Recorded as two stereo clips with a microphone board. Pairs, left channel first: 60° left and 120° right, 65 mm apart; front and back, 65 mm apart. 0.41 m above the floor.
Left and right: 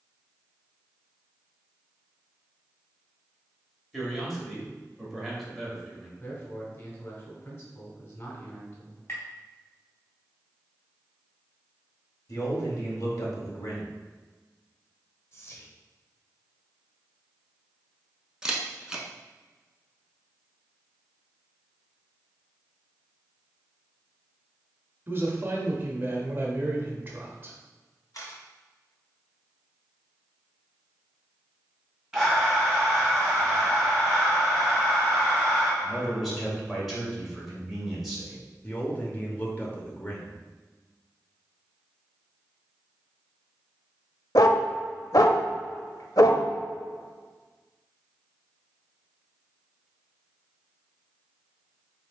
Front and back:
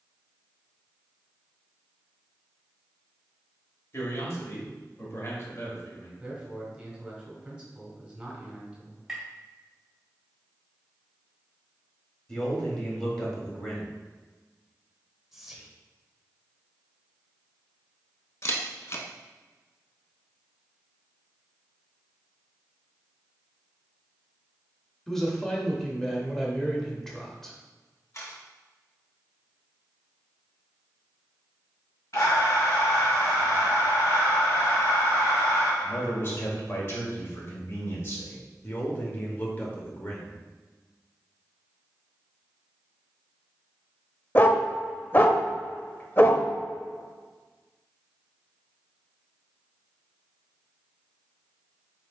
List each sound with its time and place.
3.9 s a man speaking: 30° right, 1.6 m
6.2 s a man speaking: 105° left, 1.9 m
9.1 s tapping: 100° left, 2 m
12.3 s a man speaking: 80° left, 1.6 m
15.3 s whispering: 100° left, 1.2 m
18.4 s a camera shutter: 40° right, 0.7 m
25.1 s a man speaking: 80° right, 1.1 m
28.1 s a camera shutter: 40° left, 1.6 m
32.1 s breathing: 35° right, 1.9 m
35.8 s a man speaking: 30° right, 1.9 m
38.6 s a man speaking: 25° left, 0.8 m
44.4 s a dog barking: 55° left, 0.5 m